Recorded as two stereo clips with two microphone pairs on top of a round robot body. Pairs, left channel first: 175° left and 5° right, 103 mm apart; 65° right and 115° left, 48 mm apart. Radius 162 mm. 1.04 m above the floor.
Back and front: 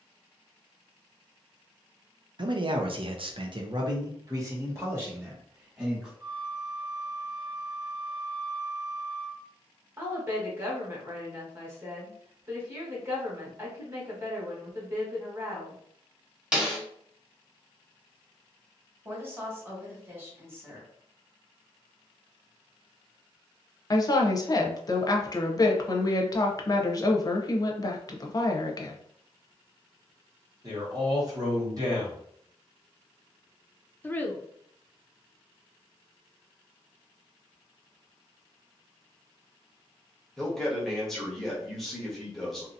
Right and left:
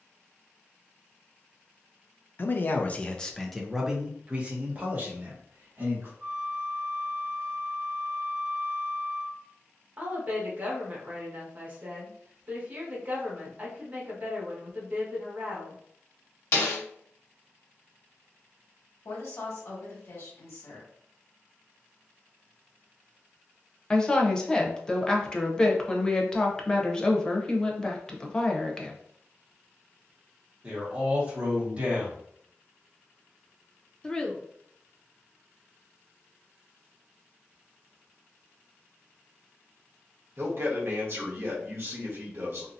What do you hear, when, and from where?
2.4 s a man speaking: 35° right, 0.8 m; by 6.1 s 70° left, 1.6 m
6.2 s a flute: 40° left, 0.7 m
10.0 s a woman speaking: 60° left, 1.4 m
16.5 s a snare drum: 85° right, 1.0 m
19.1 s a woman speaking: 70° right, 1.3 m
23.9 s a woman speaking: 135° right, 0.7 m
30.6 s a man speaking: 50° left, 1.4 m
34.0 s a woman speaking: 120° right, 0.7 m
40.4 s a man speaking: 90° left, 1.1 m